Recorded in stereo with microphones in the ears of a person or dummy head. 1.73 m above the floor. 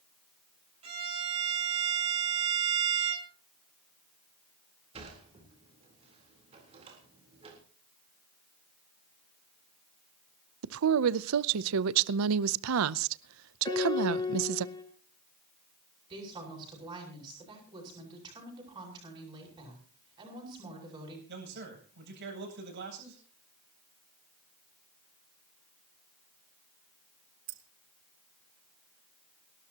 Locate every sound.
0.8 s a violin: 30° right (ahead or behind), 10 m
4.9 s a sliding door: 30° right (ahead or behind), 4 m
10.6 s a woman speaking: 80° right, 0.7 m
13.7 s a piano: 20° left (ahead or behind), 5 m
16.1 s a woman speaking: 25° right (ahead or behind), 8 m
21.3 s a man speaking: 55° right (ahead or behind), 9 m
27.5 s keys jangling: 40° right (ahead or behind), 1.0 m